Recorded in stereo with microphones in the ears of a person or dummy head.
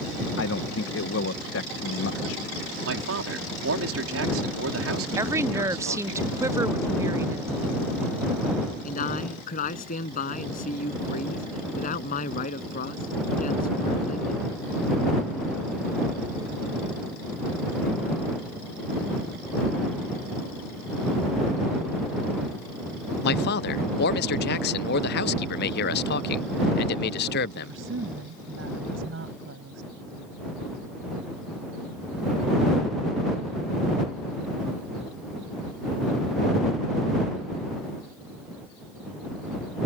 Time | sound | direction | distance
0.4 | a man speaking | 75° left (ahead or behind) | ?
2.8 | a man speaking | 80° right | ?
5.2 | a woman speaking | 25° right (ahead or behind) | ?
8.8 | a man speaking | 55° left (ahead or behind) | ?
23.2 | a man speaking | 60° left (ahead or behind) | ?
27.5 | a woman speaking | 65° right (ahead or behind) | ?